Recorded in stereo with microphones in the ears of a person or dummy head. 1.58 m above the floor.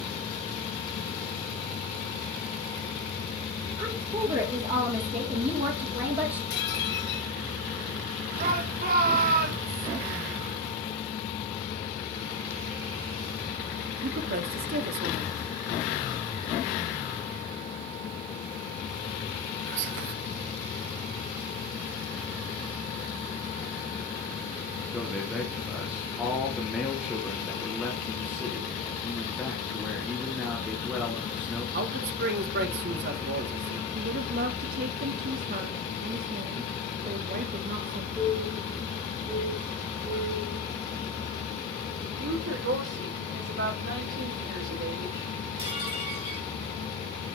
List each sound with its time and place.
3.8 s a woman speaking: 30° right (ahead or behind), 1.7 m
6.5 s dishes clattering: 65° left (ahead or behind), 2.5 m
8.4 s a shout: 50° right (ahead or behind), 1.4 m
14.0 s a woman speaking: 45° right (ahead or behind), 0.6 m
19.7 s whispering: 65° right (ahead or behind), 0.5 m
24.9 s a man speaking: 5° right (ahead or behind), 1.0 m
31.7 s a man speaking: 60° right (ahead or behind), 1.3 m
34.0 s a woman speaking: 50° right (ahead or behind), 1.0 m
38.2 s a bird: 20° right (ahead or behind), 2 m
42.2 s a woman speaking: 85° right, 4 m
45.6 s dishes clattering: 35° right (ahead or behind), 2 m